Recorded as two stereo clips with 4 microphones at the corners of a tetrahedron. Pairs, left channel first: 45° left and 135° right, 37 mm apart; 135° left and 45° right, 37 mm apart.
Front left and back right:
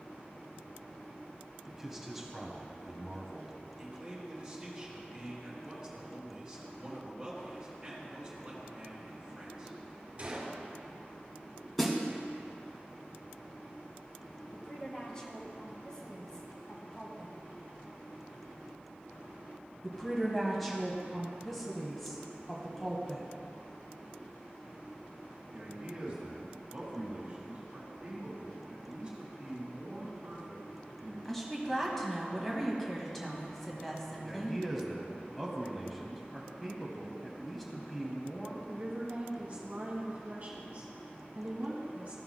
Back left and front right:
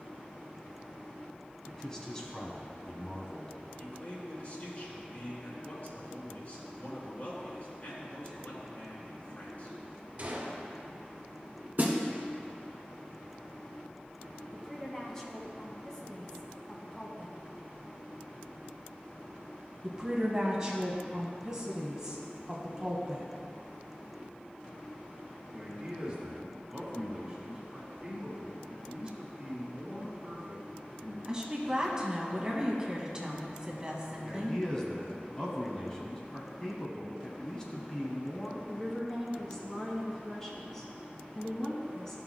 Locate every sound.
1.7 s a man speaking: 160° left, 1.0 m
3.8 s a man speaking: 155° left, 2.5 m
10.2 s a gunshot: 90° right, 1.7 m
11.8 s a snare drum: 40° right, 1.3 m
14.5 s a woman speaking: 85° left, 1.2 m
19.8 s a woman speaking: 40° right, 1.0 m
25.5 s a man speaking: 90° right, 2.0 m
31.2 s a woman speaking: 30° right, 1.3 m
34.2 s a man speaking: 130° left, 1.1 m
38.7 s a woman speaking: 155° right, 1.6 m